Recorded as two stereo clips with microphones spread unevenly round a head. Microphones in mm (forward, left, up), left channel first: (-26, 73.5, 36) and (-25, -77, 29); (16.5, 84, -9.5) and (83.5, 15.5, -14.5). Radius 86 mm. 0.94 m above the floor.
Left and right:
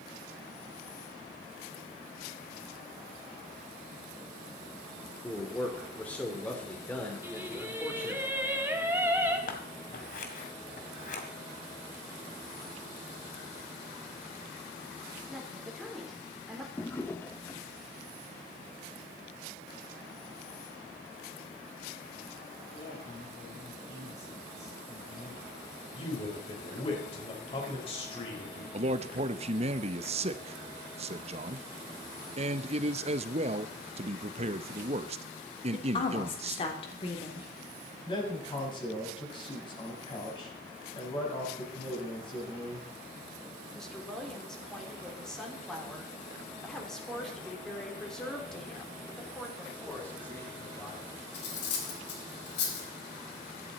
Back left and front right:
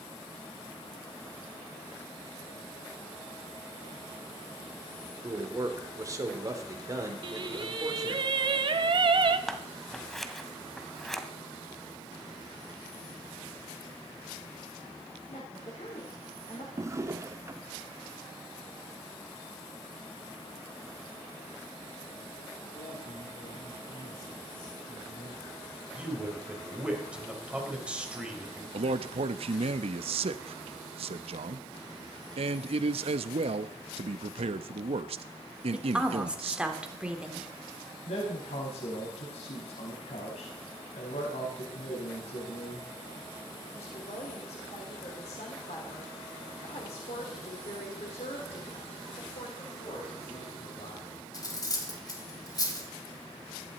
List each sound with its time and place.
5.2 s a man speaking: 10° left, 3 m
7.2 s singing: 15° right, 1.2 m
9.5 s scissors: 50° left, 1.8 m
15.3 s a woman speaking: 175° right, 3.5 m
16.8 s a drawer: 15° left, 1.1 m
22.7 s a man speaking: 130° left, 3.5 m
25.9 s a man speaking: 35° left, 4.5 m
28.7 s a man speaking: 45° right, 0.8 m
35.7 s a woman speaking: 35° left, 3 m
38.0 s a man speaking: 145° left, 5.5 m
43.8 s a woman speaking: 175° left, 3 m
49.6 s a man speaking: 165° left, 6.5 m
51.3 s cutlery clinking: 90° left, 4 m